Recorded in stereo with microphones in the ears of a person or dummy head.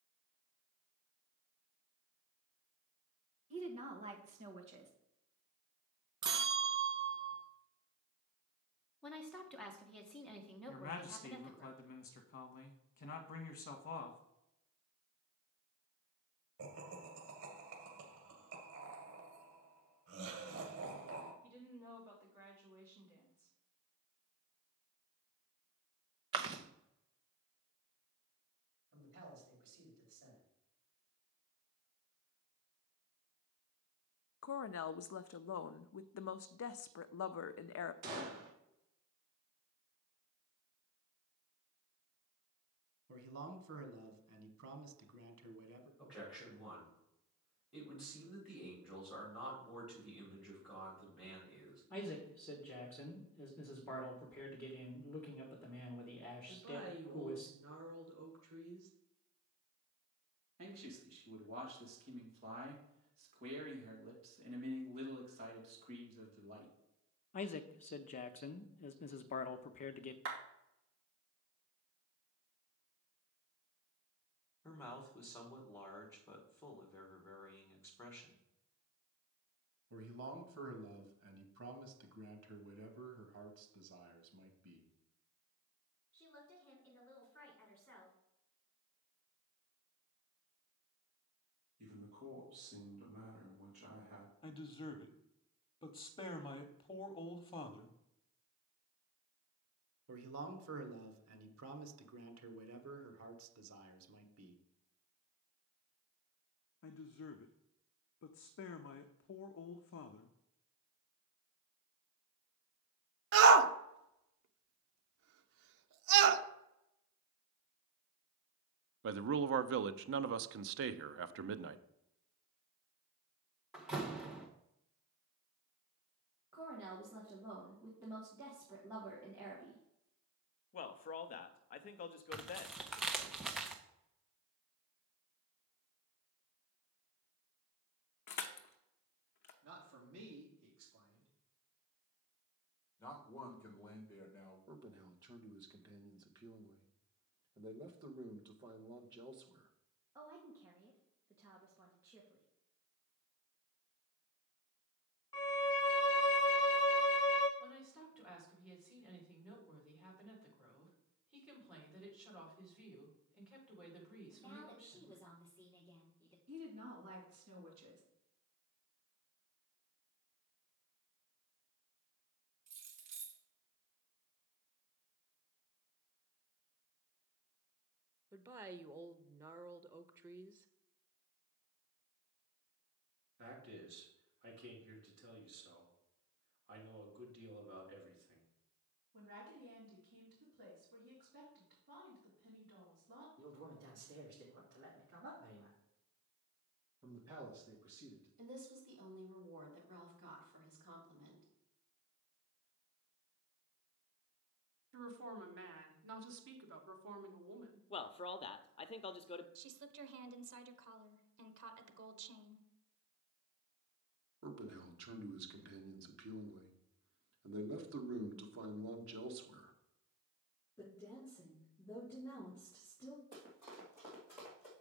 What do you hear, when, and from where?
3.5 s a woman speaking: 40° right (ahead or behind), 1.4 m
6.2 s a bell: 30° right (ahead or behind), 0.6 m
9.0 s a woman speaking: centre (ahead or behind), 1.3 m
10.7 s a man speaking: 45° left (ahead or behind), 1.2 m
16.6 s laughter: 70° right (ahead or behind), 1.5 m
21.4 s a woman speaking: 20° right (ahead or behind), 3 m
26.3 s chewing: 30° right (ahead or behind), 0.7 m
28.9 s a man speaking: 65° right (ahead or behind), 4 m
34.4 s a woman speaking: 75° left (ahead or behind), 0.5 m
38.0 s a gunshot: 45° right (ahead or behind), 2.5 m
43.1 s a man speaking: 65° right (ahead or behind), 1.7 m
46.0 s a man speaking: 5° right (ahead or behind), 5 m
51.9 s a man speaking: 5° left (ahead or behind), 1.7 m
56.5 s a woman speaking: 80° right, 1.6 m
60.6 s a man speaking: 45° right (ahead or behind), 2.5 m
67.3 s a man speaking: 40° left (ahead or behind), 0.6 m
70.2 s a clap: 60° right (ahead or behind), 2.5 m
74.6 s a man speaking: 10° left (ahead or behind), 1.5 m
79.9 s a man speaking: 75° right (ahead or behind), 2 m
86.1 s a woman speaking: 5° left (ahead or behind), 4.5 m
91.8 s a man speaking: 45° right (ahead or behind), 3.5 m
94.4 s a man speaking: 30° left (ahead or behind), 0.9 m
100.1 s a man speaking: 80° right, 1.5 m
106.8 s a man speaking: 65° left (ahead or behind), 0.6 m
113.3 s a shout: 65° right (ahead or behind), 0.8 m
119.0 s a man speaking: 70° right (ahead or behind), 0.6 m
123.7 s a door slam: 10° right (ahead or behind), 0.8 m
126.5 s a woman speaking: 20° right (ahead or behind), 1.1 m
130.7 s a man speaking: 45° left (ahead or behind), 0.5 m
132.3 s tearing paper: 5° right (ahead or behind), 0.7 m
138.3 s crushing: 40° left (ahead or behind), 0.7 m
139.6 s a man speaking: 70° right (ahead or behind), 2.0 m
143.0 s a man speaking: 10° left (ahead or behind), 1.7 m
144.7 s a man speaking: 25° right (ahead or behind), 0.6 m
150.2 s a woman speaking: 20° right (ahead or behind), 1.2 m
155.3 s a violin: 20° left (ahead or behind), 0.8 m
157.6 s a woman speaking: 10° right (ahead or behind), 3.5 m
164.3 s a woman speaking: 10° left (ahead or behind), 4 m
166.5 s a woman speaking: 50° right (ahead or behind), 4 m
172.7 s keys jangling: 70° right (ahead or behind), 2.5 m
178.3 s a woman speaking: 10° right (ahead or behind), 0.6 m
183.4 s a man speaking: 60° right (ahead or behind), 2.5 m
189.1 s a woman speaking: 55° right (ahead or behind), 3.5 m
193.4 s a man speaking: 65° right (ahead or behind), 2.5 m
197.0 s a man speaking: 25° right (ahead or behind), 1.7 m
198.4 s a woman speaking: 50° right (ahead or behind), 4 m
204.9 s a woman speaking: 70° right (ahead or behind), 1.5 m
207.9 s a man speaking: 35° left (ahead or behind), 0.7 m
209.6 s a woman speaking: 65° right (ahead or behind), 1.2 m
214.4 s a man speaking: 70° right (ahead or behind), 1.5 m
220.8 s a woman speaking: 10° left (ahead or behind), 3.5 m
223.3 s running footsteps: 25° right (ahead or behind), 2.5 m; by 224.7 s 10° right (ahead or behind), 3 m